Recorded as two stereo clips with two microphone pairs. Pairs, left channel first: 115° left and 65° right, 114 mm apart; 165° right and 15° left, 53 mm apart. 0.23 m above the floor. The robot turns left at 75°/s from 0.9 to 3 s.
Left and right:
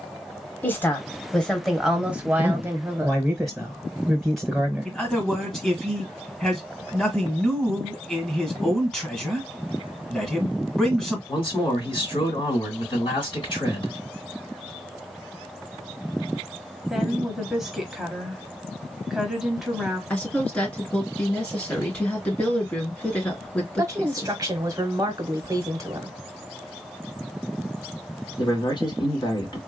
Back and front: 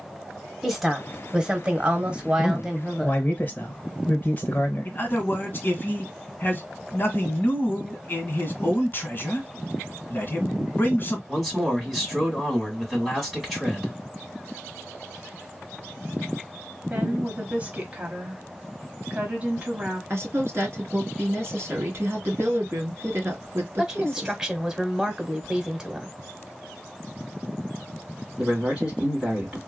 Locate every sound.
0.6 s a woman speaking: 95° left, 1.2 m; by 3.2 s 65° right, 1.2 m
2.4 s a man speaking: 110° right, 1.0 m; by 5.0 s 155° right, 1.0 m
4.8 s a man speaking: 160° right, 1.4 m
11.3 s a man speaking: 100° left, 2 m
16.9 s a woman speaking: 25° left, 1.1 m
20.1 s a woman speaking: 45° left, 2.5 m
23.8 s a woman speaking: 45° right, 1.1 m
28.4 s a man speaking: 85° left, 2.5 m